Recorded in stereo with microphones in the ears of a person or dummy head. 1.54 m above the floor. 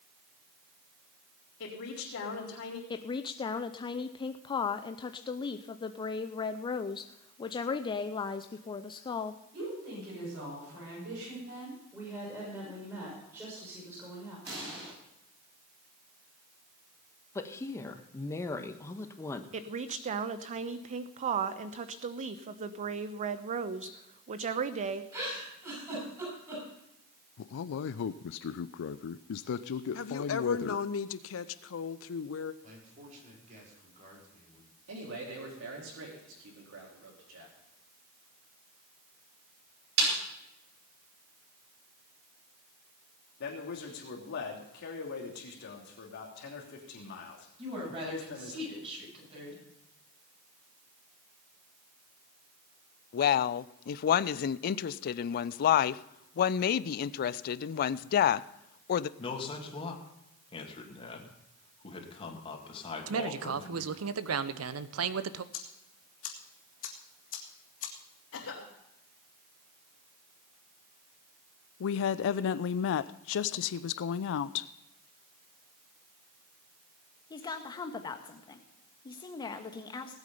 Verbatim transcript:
It reached down a tiny it reached down a tiny pink paw and touched a leaf of the brave red rose, which every day lies before the skull. You think it is all for ambition, then? We had evidently met just as he was going out. But here, Mary, all at once... It reached down a tiny pink paw and touched a leaf of the brave red rose, which every day... Well, all I hope, Mister Hoopdriver, is that you'll get Have fine weather. Have you ever known me to catch cold through where... My unfortunate guest regards me with... Anyway, they were fair and straight, as Cuban Crowley wrote to Jack. Then the wizards who were bled carry away the two stones for about ten or fifteen miles. You are rather conceited, Shriek the Third. Well, if one isn't interested in one's life, one may be interested in one's death, or the... No such luck, answered Ned, who had come up beside Meredikov, who was looking at the ground again and playing with the to... We had evidently met just as he was going out. He's got the hump about something. He's sitting there looking absent.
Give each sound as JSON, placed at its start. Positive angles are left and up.
{"t": 1.6, "sound": "a woman speaking", "side_deg": 75, "distance_m": 4.0}
{"t": 2.9, "sound": "a woman speaking", "side_deg": 30, "distance_m": 0.5}
{"t": 9.5, "sound": "a woman speaking", "side_deg": -65, "distance_m": 7.5}
{"t": 11.9, "sound": "a woman speaking", "side_deg": -15, "distance_m": 6.0}
{"t": 14.5, "sound": "a pop", "side_deg": -25, "distance_m": 7.0}
{"t": 17.4, "sound": "a woman speaking", "side_deg": 15, "distance_m": 1.1}
{"t": 19.5, "sound": "a woman speaking", "side_deg": -35, "distance_m": 0.9}
{"t": 25.1, "sound": "a giggle", "side_deg": -20, "distance_m": 8.0}
{"t": 27.4, "sound": "a man speaking", "side_deg": 70, "distance_m": 0.6}
{"t": 29.9, "sound": "a woman speaking", "side_deg": 75, "distance_m": 0.8}
{"t": 32.6, "sound": "a man speaking", "side_deg": -45, "distance_m": 5.0}
{"t": 34.9, "sound": "a man speaking", "side_deg": -70, "distance_m": 4.0}
{"t": 40.0, "sound": "a snare drum", "side_deg": -65, "distance_m": 5.0}
{"t": 43.4, "sound": "a man speaking", "side_deg": 70, "distance_m": 3.0}
{"t": 47.6, "sound": "a woman speaking", "side_deg": -35, "distance_m": 8.5}
{"t": 53.1, "sound": "a woman speaking", "side_deg": 50, "distance_m": 0.6}
{"t": 59.2, "sound": "a man speaking", "side_deg": 30, "distance_m": 2.5}
{"t": 63.1, "sound": "a man speaking", "side_deg": -85, "distance_m": 0.8}
{"t": 65.5, "sound": "ticking", "side_deg": 50, "distance_m": 1.9}
{"t": 68.3, "sound": "a cough", "side_deg": 85, "distance_m": 3.0}
{"t": 71.8, "sound": "a woman speaking", "side_deg": 80, "distance_m": 0.6}
{"t": 77.3, "sound": "a woman speaking", "side_deg": 30, "distance_m": 1.4}